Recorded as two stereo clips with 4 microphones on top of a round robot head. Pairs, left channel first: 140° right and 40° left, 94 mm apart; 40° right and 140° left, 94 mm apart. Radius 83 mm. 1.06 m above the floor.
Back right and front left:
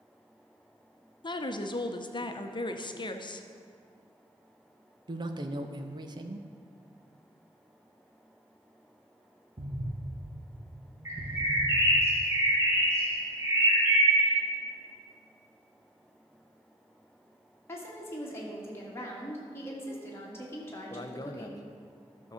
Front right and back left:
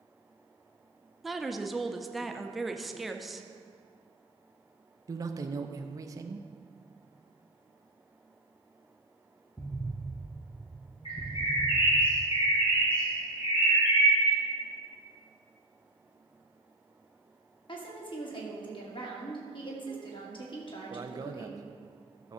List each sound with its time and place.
1.2 s a woman speaking: 135° right, 0.9 m
5.1 s a man speaking: 85° left, 0.8 m
9.6 s an explosion: 25° left, 1.4 m
11.1 s a bird: 20° right, 3 m
17.7 s a woman speaking: 75° right, 2 m
20.9 s a man speaking: straight behind, 0.7 m